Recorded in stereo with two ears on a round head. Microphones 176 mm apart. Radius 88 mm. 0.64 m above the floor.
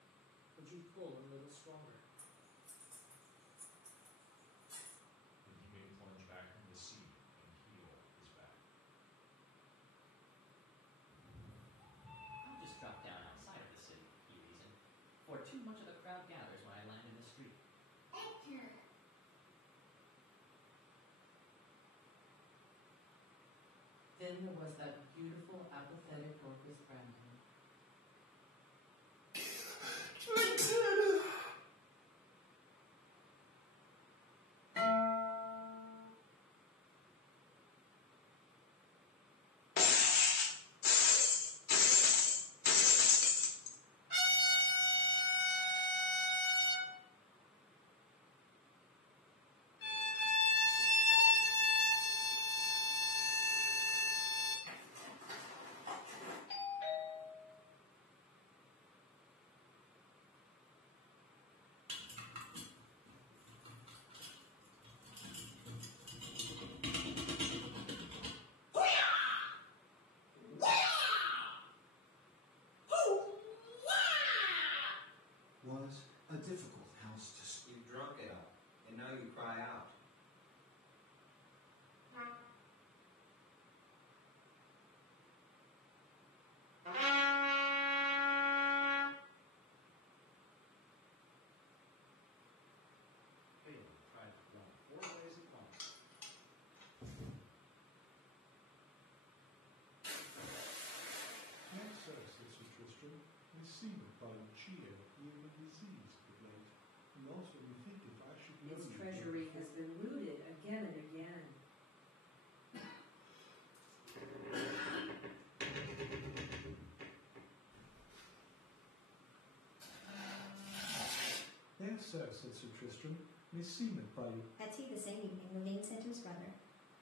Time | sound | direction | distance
0.6 | a man speaking | 35° right (ahead or behind) | 1.3 m
2.2 | scissors | 25° right (ahead or behind) | 1.3 m
5.5 | a man speaking | centre (ahead or behind) | 0.9 m
11.1 | a cat meowing | 5° right (ahead or behind) | 0.8 m
12.4 | a man speaking | 5° left (ahead or behind) | 0.9 m
18.1 | a child speaking | 25° right (ahead or behind) | 1.4 m
24.2 | a woman speaking | 30° right (ahead or behind) | 1.8 m
29.3 | a sneeze | 15° right (ahead or behind) | 0.6 m
34.8 | a guitar | centre (ahead or behind) | 1.6 m
39.8 | breaking glass | 50° left (ahead or behind) | 0.6 m
44.1 | a trumpet | 35° right (ahead or behind) | 1.9 m
49.8 | a violin | 65° left (ahead or behind) | 1.1 m
54.7 | a zipper | 40° right (ahead or behind) | 1.7 m
56.5 | a doorbell | 30° left (ahead or behind) | 1.2 m
61.9 | a rattle | 30° right (ahead or behind) | 0.6 m
68.7 | a shout | 35° left (ahead or behind) | 1.0 m
75.6 | a man speaking | 60° right (ahead or behind) | 1.8 m
77.7 | a man speaking | 40° right (ahead or behind) | 1.7 m
82.1 | a trumpet | 15° right (ahead or behind) | 0.5 m
86.8 | a trumpet | 35° right (ahead or behind) | 0.8 m
93.6 | a man speaking | 60° right (ahead or behind) | 1.9 m
95.0 | keys jangling | 10° left (ahead or behind) | 0.9 m
97.0 | a thud | 15° right (ahead or behind) | 0.6 m
100.0 | a splash | 60° right (ahead or behind) | 1.2 m
101.7 | a man speaking | 35° right (ahead or behind) | 0.7 m
108.7 | a woman speaking | 40° right (ahead or behind) | 1.0 m
112.7 | a cough | 30° left (ahead or behind) | 0.9 m
114.1 | a squeak | 55° right (ahead or behind) | 1.1 m
117.7 | a phone buzzing | 40° right (ahead or behind) | 1.5 m
119.8 | tearing paper | centre (ahead or behind) | 0.9 m
121.8 | a man speaking | 15° left (ahead or behind) | 0.7 m
124.6 | a woman speaking | 35° left (ahead or behind) | 0.7 m